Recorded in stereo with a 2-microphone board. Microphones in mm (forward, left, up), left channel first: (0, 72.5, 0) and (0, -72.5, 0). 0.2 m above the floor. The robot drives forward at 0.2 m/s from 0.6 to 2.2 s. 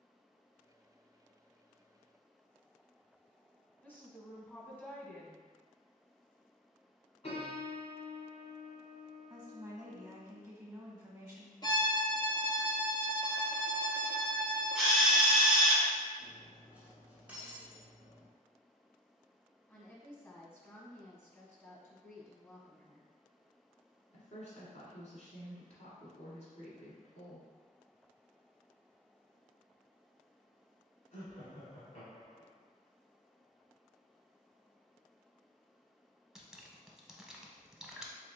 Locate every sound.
3.8 s a woman speaking: 10° left (ahead or behind), 1.1 m
7.2 s a piano: 45° left (ahead or behind), 1.6 m
9.3 s a woman speaking: 15° right (ahead or behind), 0.9 m
11.6 s a violin: 30° left (ahead or behind), 0.6 m
14.8 s a drill: centre (ahead or behind), 1.7 m
16.2 s cutlery clinking: 10° right (ahead or behind), 1.3 m
19.7 s a woman speaking: 15° left (ahead or behind), 1.1 m
24.1 s a woman speaking: 55° left (ahead or behind), 1.8 m
31.1 s laughter: 55° left (ahead or behind), 1.8 m
36.4 s dripping: 5° right (ahead or behind), 0.6 m